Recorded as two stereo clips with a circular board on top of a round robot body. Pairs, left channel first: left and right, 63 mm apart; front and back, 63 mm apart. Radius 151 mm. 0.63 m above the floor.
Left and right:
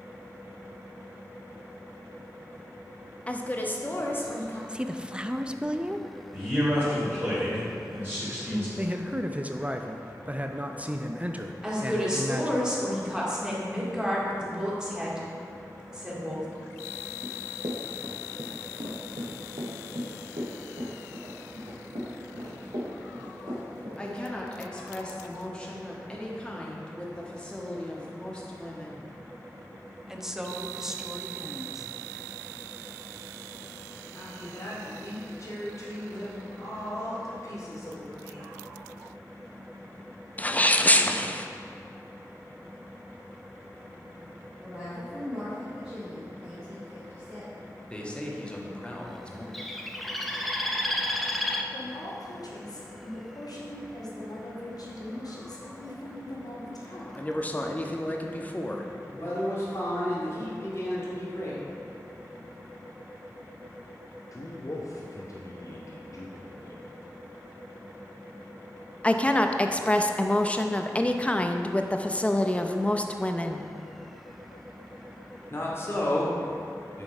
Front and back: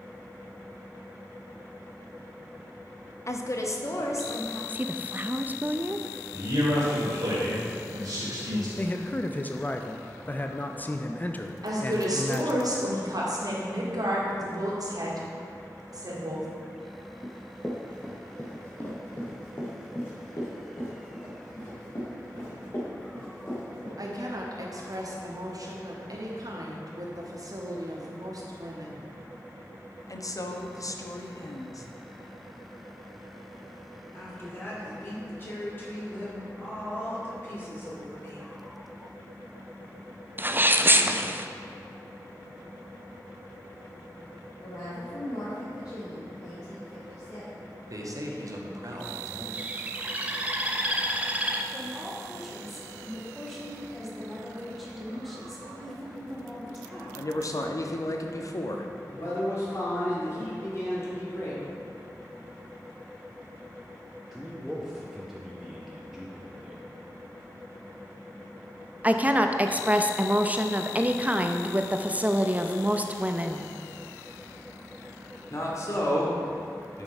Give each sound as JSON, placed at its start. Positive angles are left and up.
{"t": 3.3, "sound": "a woman speaking", "azimuth_deg": 25, "distance_m": 1.0}
{"t": 4.7, "sound": "a woman speaking", "azimuth_deg": -150, "distance_m": 0.6}
{"t": 6.3, "sound": "a man speaking", "azimuth_deg": -155, "distance_m": 2.5}
{"t": 8.8, "sound": "a man speaking", "azimuth_deg": -40, "distance_m": 0.6}
{"t": 11.6, "sound": "a woman speaking", "azimuth_deg": -170, "distance_m": 2.5}
{"t": 17.2, "sound": "running footsteps", "azimuth_deg": -90, "distance_m": 0.7}
{"t": 24.0, "sound": "a woman speaking", "azimuth_deg": 165, "distance_m": 1.1}
{"t": 30.1, "sound": "a woman speaking", "azimuth_deg": -5, "distance_m": 1.1}
{"t": 34.1, "sound": "a woman speaking", "azimuth_deg": 55, "distance_m": 2.5}
{"t": 40.4, "sound": "a sneeze", "azimuth_deg": 145, "distance_m": 0.8}
{"t": 44.6, "sound": "a woman speaking", "azimuth_deg": -5, "distance_m": 3.0}
{"t": 47.9, "sound": "a man speaking", "azimuth_deg": 165, "distance_m": 1.5}
{"t": 49.5, "sound": "a bird", "azimuth_deg": 175, "distance_m": 1.1}
{"t": 51.7, "sound": "a woman speaking", "azimuth_deg": 90, "distance_m": 2.0}
{"t": 57.1, "sound": "a man speaking", "azimuth_deg": 25, "distance_m": 1.0}
{"t": 59.1, "sound": "a man speaking", "azimuth_deg": 45, "distance_m": 2.5}
{"t": 64.3, "sound": "a man speaking", "azimuth_deg": 95, "distance_m": 1.1}
{"t": 69.0, "sound": "a woman speaking", "azimuth_deg": 140, "distance_m": 0.8}
{"t": 75.5, "sound": "a man speaking", "azimuth_deg": 40, "distance_m": 1.9}